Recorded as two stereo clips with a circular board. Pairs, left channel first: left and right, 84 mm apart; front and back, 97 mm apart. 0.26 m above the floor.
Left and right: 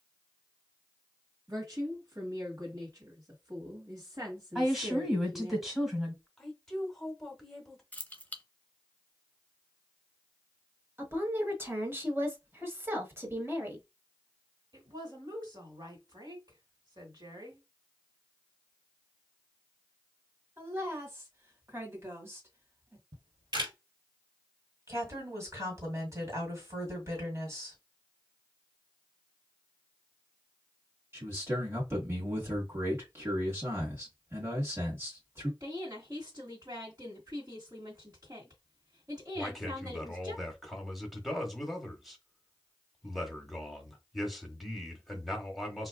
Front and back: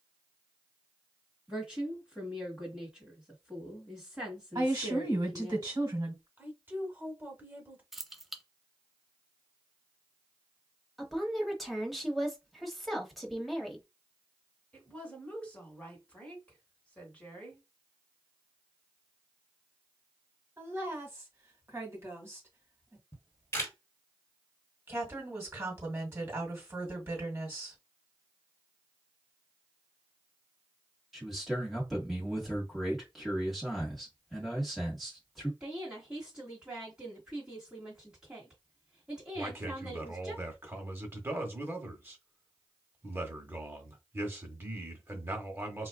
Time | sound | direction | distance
1.5 | a woman speaking | 105° right | 1.4 m
4.5 | a woman speaking | 175° right | 1.3 m
6.4 | a woman speaking | 170° left | 1.1 m
7.9 | keys jangling | 95° left | 0.6 m
11.0 | a woman speaking | 90° right | 1.0 m
14.7 | a woman speaking | 75° right | 1.8 m
20.6 | a woman speaking | 130° right | 1.4 m
23.1 | a camera shutter | 65° right | 1.6 m
24.9 | a woman speaking | 120° right | 2 m
31.1 | a man speaking | 90° right | 1.5 m
35.6 | a woman speaking | 100° right | 1.6 m
39.4 | a man speaking | 175° right | 1.0 m